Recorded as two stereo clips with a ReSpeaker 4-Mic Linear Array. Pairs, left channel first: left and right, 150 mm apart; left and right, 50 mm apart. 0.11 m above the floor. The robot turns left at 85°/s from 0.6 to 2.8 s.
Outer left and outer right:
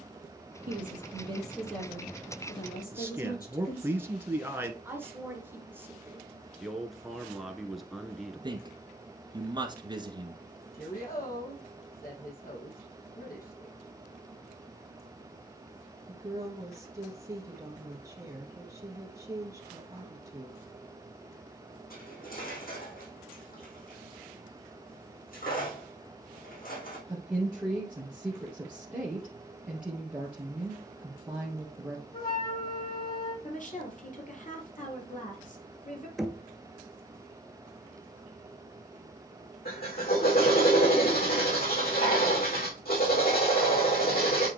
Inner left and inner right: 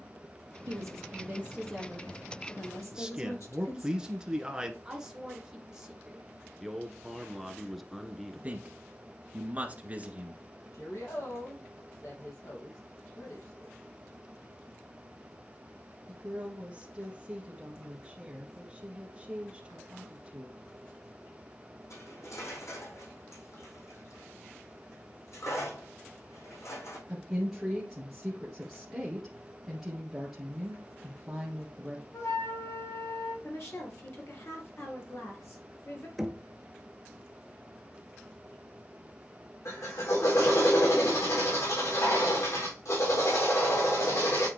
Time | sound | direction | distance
0.7 | a woman speaking | 95° right | 3 m
2.9 | a man speaking | 15° right (ahead or behind) | 1.3 m
4.8 | a woman speaking | 15° right (ahead or behind) | 1.7 m
6.6 | a man speaking | centre (ahead or behind) | 1.1 m
8.4 | a man speaking | 30° right (ahead or behind) | 1.2 m
10.7 | a woman speaking | 70° left (ahead or behind) | 3 m
16.1 | a woman speaking | 20° right (ahead or behind) | 2.5 m
21.9 | cutlery clinking | 65° left (ahead or behind) | 3.5 m
27.1 | a woman speaking | 5° right (ahead or behind) | 2.5 m
32.1 | a flute | 70° left (ahead or behind) | 3.5 m
33.4 | a woman speaking | 55° left (ahead or behind) | 2.5 m
36.2 | knocking | centre (ahead or behind) | 1.0 m
39.6 | a drill | 70° left (ahead or behind) | 4.5 m